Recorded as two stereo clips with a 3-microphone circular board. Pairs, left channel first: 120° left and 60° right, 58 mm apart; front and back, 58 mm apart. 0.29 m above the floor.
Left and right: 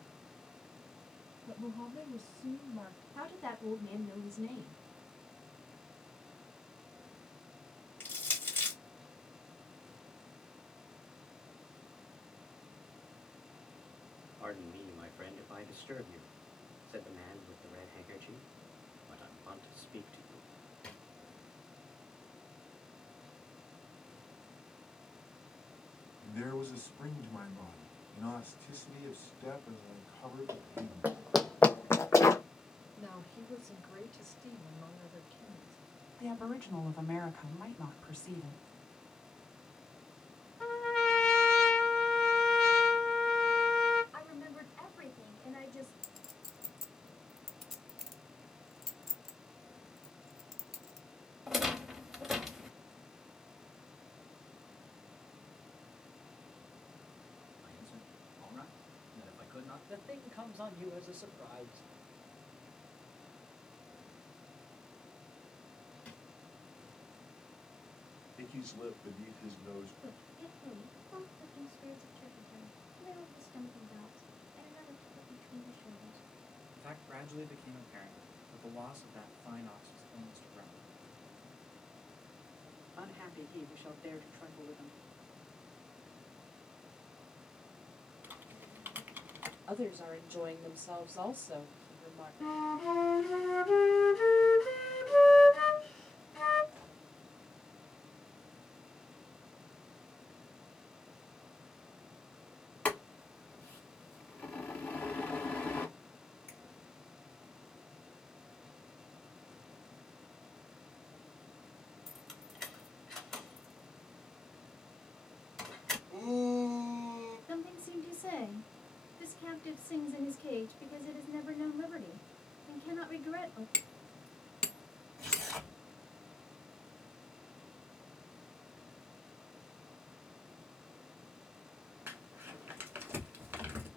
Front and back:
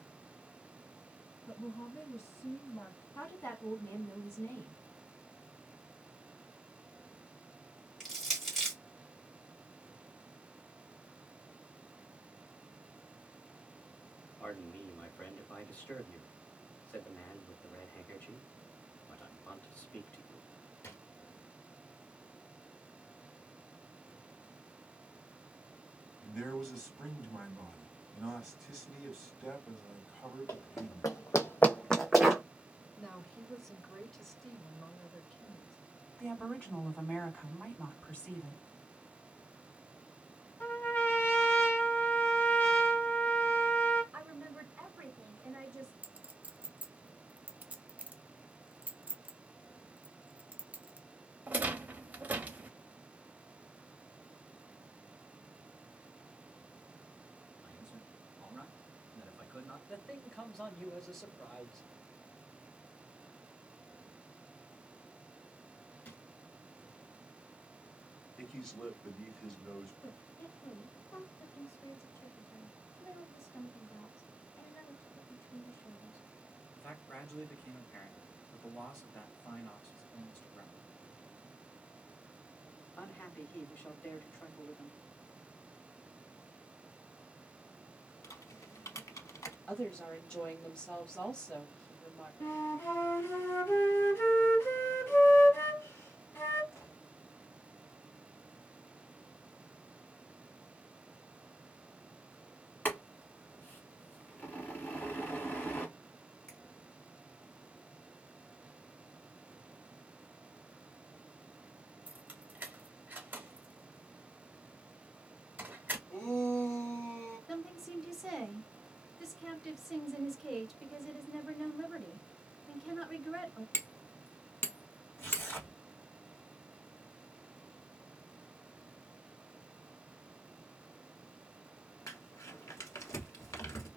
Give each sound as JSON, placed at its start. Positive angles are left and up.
{"t": 1.5, "sound": "a woman speaking", "azimuth_deg": 35, "distance_m": 1.9}
{"t": 3.1, "sound": "a woman speaking", "azimuth_deg": 40, "distance_m": 2.0}
{"t": 8.0, "sound": "crushing", "azimuth_deg": 85, "distance_m": 1.3}
{"t": 14.4, "sound": "a man speaking", "azimuth_deg": -20, "distance_m": 1.1}
{"t": 20.8, "sound": "a drawer", "azimuth_deg": 45, "distance_m": 1.4}
{"t": 26.2, "sound": "a man speaking", "azimuth_deg": 80, "distance_m": 1.9}
{"t": 30.5, "sound": "running footsteps", "azimuth_deg": -25, "distance_m": 1.1}
{"t": 33.0, "sound": "a woman speaking", "azimuth_deg": 55, "distance_m": 0.9}
{"t": 36.2, "sound": "a woman speaking", "azimuth_deg": 55, "distance_m": 1.9}
{"t": 40.6, "sound": "a trumpet", "azimuth_deg": 40, "distance_m": 0.9}
{"t": 44.1, "sound": "a woman speaking", "azimuth_deg": -160, "distance_m": 0.9}
{"t": 46.0, "sound": "a clink", "azimuth_deg": -160, "distance_m": 0.5}
{"t": 51.5, "sound": "a rattle", "azimuth_deg": -145, "distance_m": 0.5}
{"t": 57.6, "sound": "a man speaking", "azimuth_deg": -125, "distance_m": 1.4}
{"t": 59.9, "sound": "a man speaking", "azimuth_deg": -65, "distance_m": 1.0}
{"t": 66.0, "sound": "a drawer", "azimuth_deg": 50, "distance_m": 1.2}
{"t": 68.4, "sound": "a man speaking", "azimuth_deg": 65, "distance_m": 1.1}
{"t": 70.0, "sound": "a woman speaking", "azimuth_deg": 20, "distance_m": 1.4}
{"t": 76.8, "sound": "a man speaking", "azimuth_deg": 0, "distance_m": 0.9}
{"t": 83.0, "sound": "a man speaking", "azimuth_deg": -25, "distance_m": 1.0}
{"t": 88.2, "sound": "typing on a keyboard", "azimuth_deg": -10, "distance_m": 0.6}
{"t": 89.7, "sound": "a woman speaking", "azimuth_deg": -55, "distance_m": 1.1}
{"t": 92.4, "sound": "a flute", "azimuth_deg": 40, "distance_m": 0.7}
{"t": 96.7, "sound": "a gunshot", "azimuth_deg": 5, "distance_m": 1.1}
{"t": 102.8, "sound": "boiling", "azimuth_deg": 55, "distance_m": 1.6}
{"t": 106.5, "sound": "a finger snap", "azimuth_deg": 65, "distance_m": 1.7}
{"t": 112.1, "sound": "keys jangling", "azimuth_deg": -160, "distance_m": 0.9}
{"t": 116.1, "sound": "a shout", "azimuth_deg": 15, "distance_m": 1.3}
{"t": 117.5, "sound": "a woman speaking", "azimuth_deg": 95, "distance_m": 1.1}
{"t": 123.7, "sound": "hammering", "azimuth_deg": 50, "distance_m": 0.7}
{"t": 125.2, "sound": "tearing paper", "azimuth_deg": 40, "distance_m": 1.9}
{"t": 132.1, "sound": "crumpling", "azimuth_deg": -10, "distance_m": 0.8}